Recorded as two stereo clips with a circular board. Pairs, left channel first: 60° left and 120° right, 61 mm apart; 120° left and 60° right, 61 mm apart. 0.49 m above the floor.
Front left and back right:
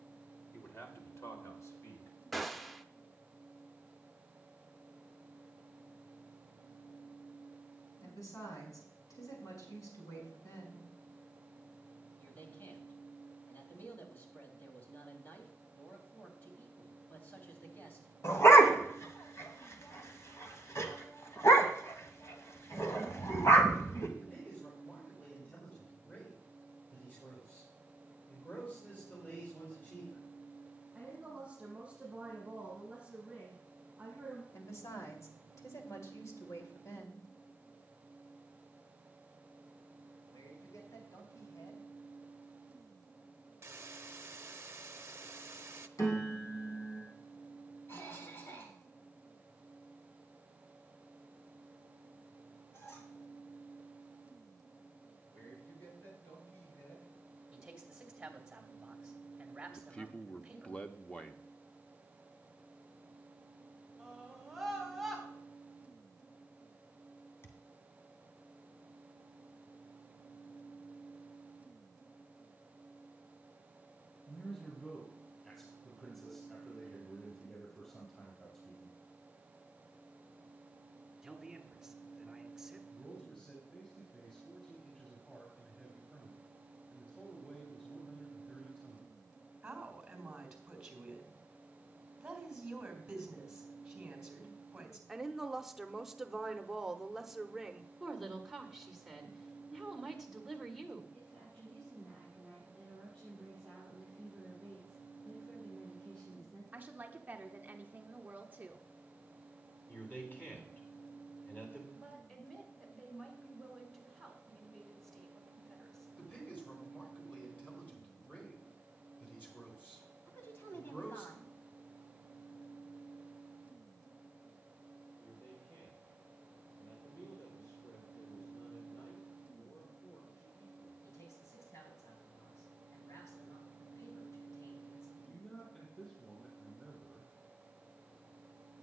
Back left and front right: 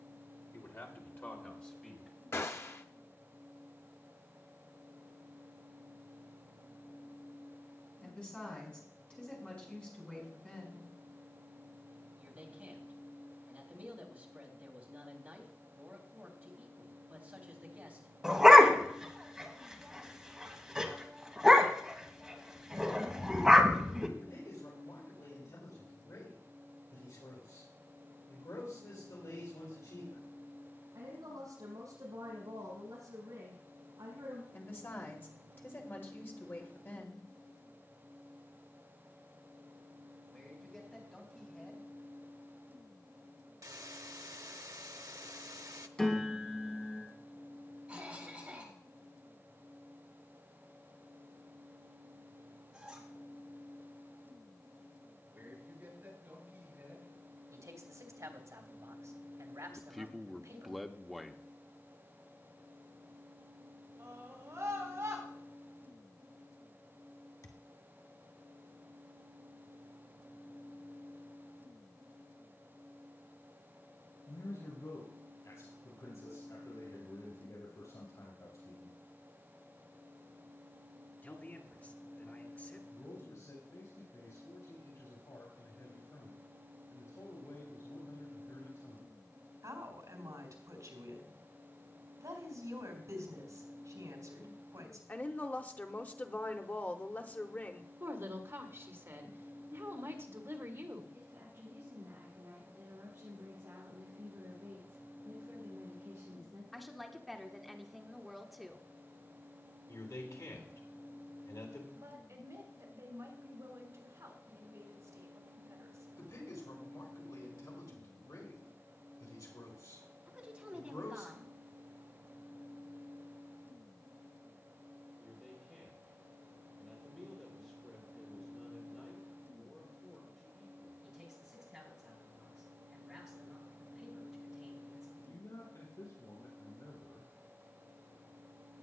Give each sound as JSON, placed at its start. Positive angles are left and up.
{"t": 0.5, "sound": "a man speaking", "azimuth_deg": 105, "distance_m": 2.0}
{"t": 2.3, "sound": "a gunshot", "azimuth_deg": 150, "distance_m": 0.6}
{"t": 8.0, "sound": "a woman speaking", "azimuth_deg": 45, "distance_m": 4.5}
{"t": 12.2, "sound": "a man speaking", "azimuth_deg": 5, "distance_m": 3.0}
{"t": 18.2, "sound": "a dog barking", "azimuth_deg": 20, "distance_m": 1.4}
{"t": 24.2, "sound": "a man speaking", "azimuth_deg": 115, "distance_m": 4.5}
{"t": 30.9, "sound": "a woman speaking", "azimuth_deg": -50, "distance_m": 7.5}
{"t": 34.5, "sound": "a woman speaking", "azimuth_deg": 75, "distance_m": 2.5}
{"t": 40.3, "sound": "a man speaking", "azimuth_deg": 45, "distance_m": 3.5}
{"t": 43.6, "sound": "a hiss", "azimuth_deg": -75, "distance_m": 0.7}
{"t": 46.0, "sound": "a piano", "azimuth_deg": 40, "distance_m": 2.5}
{"t": 47.9, "sound": "a cough", "azimuth_deg": 15, "distance_m": 5.0}
{"t": 52.7, "sound": "a squeak", "azimuth_deg": 15, "distance_m": 3.5}
{"t": 55.3, "sound": "a man speaking", "azimuth_deg": 5, "distance_m": 7.0}
{"t": 57.5, "sound": "a man speaking", "azimuth_deg": -45, "distance_m": 2.5}
{"t": 59.8, "sound": "a man speaking", "azimuth_deg": 40, "distance_m": 0.7}
{"t": 64.0, "sound": "a scream", "azimuth_deg": -30, "distance_m": 3.0}
{"t": 67.4, "sound": "a thud", "azimuth_deg": 105, "distance_m": 1.3}
{"t": 74.3, "sound": "a man speaking", "azimuth_deg": 140, "distance_m": 4.5}
{"t": 81.2, "sound": "a man speaking", "azimuth_deg": 160, "distance_m": 1.8}
{"t": 82.9, "sound": "a man speaking", "azimuth_deg": 130, "distance_m": 3.5}
{"t": 89.6, "sound": "a woman speaking", "azimuth_deg": -45, "distance_m": 3.5}
{"t": 95.1, "sound": "a woman speaking", "azimuth_deg": 160, "distance_m": 0.8}
{"t": 98.0, "sound": "a woman speaking", "azimuth_deg": -35, "distance_m": 1.9}
{"t": 101.1, "sound": "a woman speaking", "azimuth_deg": -10, "distance_m": 6.5}
{"t": 106.7, "sound": "a woman speaking", "azimuth_deg": -150, "distance_m": 1.1}
{"t": 109.9, "sound": "a man speaking", "azimuth_deg": 115, "distance_m": 3.0}
{"t": 111.9, "sound": "a woman speaking", "azimuth_deg": -25, "distance_m": 4.5}
{"t": 116.2, "sound": "a man speaking", "azimuth_deg": 120, "distance_m": 4.0}
{"t": 120.3, "sound": "a woman speaking", "azimuth_deg": 10, "distance_m": 2.5}
{"t": 125.2, "sound": "a man speaking", "azimuth_deg": 40, "distance_m": 3.0}
{"t": 131.0, "sound": "a man speaking", "azimuth_deg": 25, "distance_m": 7.0}
{"t": 135.2, "sound": "a man speaking", "azimuth_deg": 135, "distance_m": 4.0}